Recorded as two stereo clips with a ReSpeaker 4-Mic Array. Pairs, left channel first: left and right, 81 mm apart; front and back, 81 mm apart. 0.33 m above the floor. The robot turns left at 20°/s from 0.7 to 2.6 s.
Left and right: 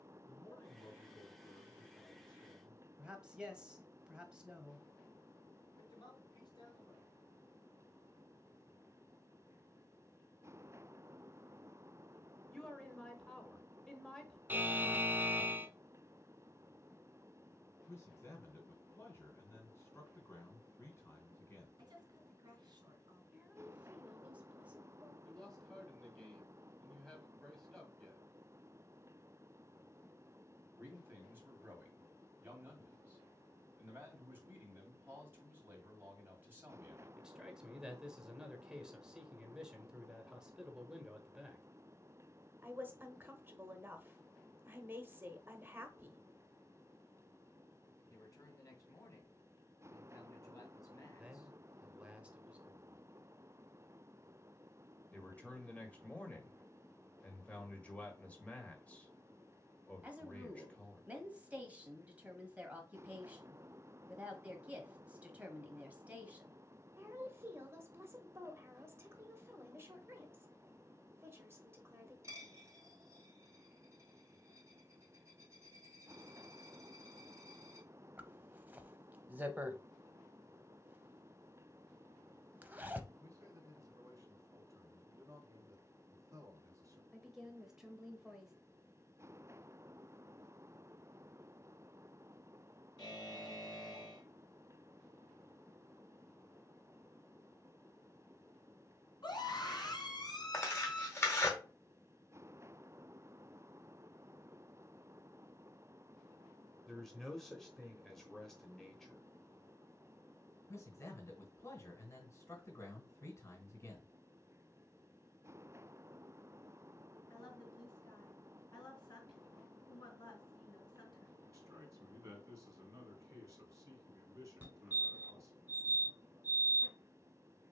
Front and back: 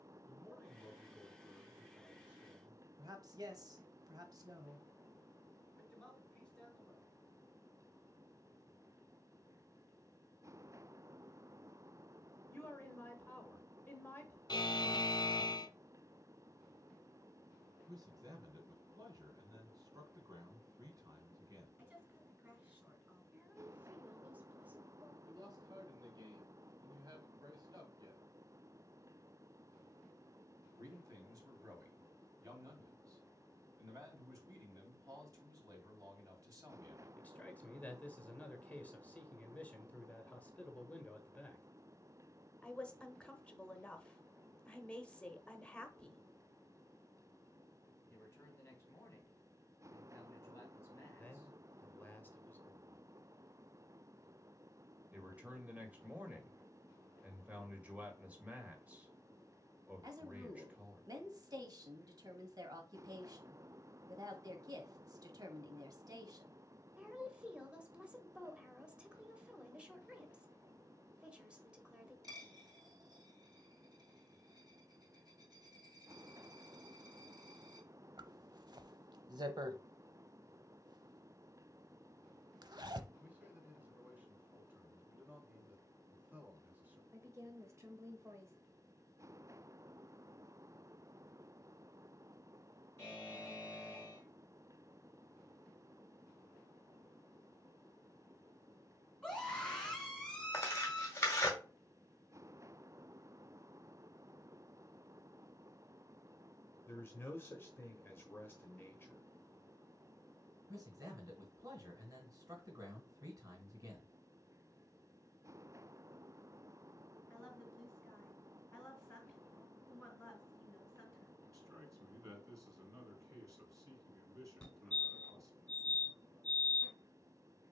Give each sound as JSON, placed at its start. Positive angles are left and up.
{"t": 0.3, "sound": "a man speaking", "azimuth_deg": 95, "distance_m": 3.5}
{"t": 3.0, "sound": "a man speaking", "azimuth_deg": -165, "distance_m": 1.4}
{"t": 5.8, "sound": "a man speaking", "azimuth_deg": 75, "distance_m": 3.5}
{"t": 12.5, "sound": "a woman speaking", "azimuth_deg": 20, "distance_m": 1.4}
{"t": 14.5, "sound": "a buzzer", "azimuth_deg": -25, "distance_m": 0.6}
{"t": 17.9, "sound": "a man speaking", "azimuth_deg": 145, "distance_m": 2.0}
{"t": 21.8, "sound": "a woman speaking", "azimuth_deg": -115, "distance_m": 3.0}
{"t": 23.3, "sound": "a woman speaking", "azimuth_deg": -140, "distance_m": 1.1}
{"t": 25.2, "sound": "a man speaking", "azimuth_deg": 175, "distance_m": 1.8}
{"t": 30.8, "sound": "a man speaking", "azimuth_deg": -150, "distance_m": 2.5}
{"t": 37.2, "sound": "a man speaking", "azimuth_deg": -25, "distance_m": 1.2}
{"t": 42.6, "sound": "a woman speaking", "azimuth_deg": -60, "distance_m": 1.1}
{"t": 48.1, "sound": "a man speaking", "azimuth_deg": 55, "distance_m": 2.5}
{"t": 51.2, "sound": "a man speaking", "azimuth_deg": -30, "distance_m": 0.9}
{"t": 55.1, "sound": "a man speaking", "azimuth_deg": 135, "distance_m": 1.6}
{"t": 60.0, "sound": "a woman speaking", "azimuth_deg": -160, "distance_m": 1.7}
{"t": 67.0, "sound": "a woman speaking", "azimuth_deg": -115, "distance_m": 1.4}
{"t": 72.2, "sound": "a dropped coin", "azimuth_deg": -145, "distance_m": 3.0}
{"t": 78.2, "sound": "a zipper", "azimuth_deg": -155, "distance_m": 0.6}
{"t": 83.1, "sound": "a man speaking", "azimuth_deg": -120, "distance_m": 1.5}
{"t": 87.1, "sound": "a woman speaking", "azimuth_deg": -170, "distance_m": 1.2}
{"t": 93.0, "sound": "a buzzer", "azimuth_deg": 55, "distance_m": 3.0}
{"t": 99.2, "sound": "a scream", "azimuth_deg": 80, "distance_m": 3.0}
{"t": 100.5, "sound": "tearing paper", "azimuth_deg": 45, "distance_m": 2.0}
{"t": 106.9, "sound": "a man speaking", "azimuth_deg": 10, "distance_m": 1.1}
{"t": 110.7, "sound": "a man speaking", "azimuth_deg": 140, "distance_m": 2.0}
{"t": 117.3, "sound": "a woman speaking", "azimuth_deg": 60, "distance_m": 3.5}
{"t": 121.4, "sound": "a man speaking", "azimuth_deg": -135, "distance_m": 2.5}
{"t": 124.6, "sound": "a fire alarm", "azimuth_deg": -65, "distance_m": 1.9}